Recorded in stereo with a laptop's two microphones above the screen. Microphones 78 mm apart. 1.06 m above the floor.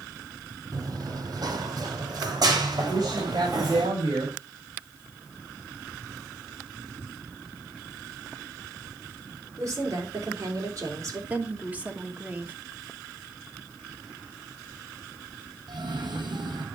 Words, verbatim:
We should have it down here. Lucinda, the companion of James, would then grew suddenly grave.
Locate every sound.
0.7 s running footsteps: 50° right (ahead or behind), 2.0 m; by 3.9 s 55° right (ahead or behind), 5 m
2.9 s a woman speaking: 60° right (ahead or behind), 4 m
9.6 s a woman speaking: 40° right (ahead or behind), 4.5 m
11.3 s a woman speaking: 20° right (ahead or behind), 2.5 m
15.7 s a cough: 65° right (ahead or behind), 8 m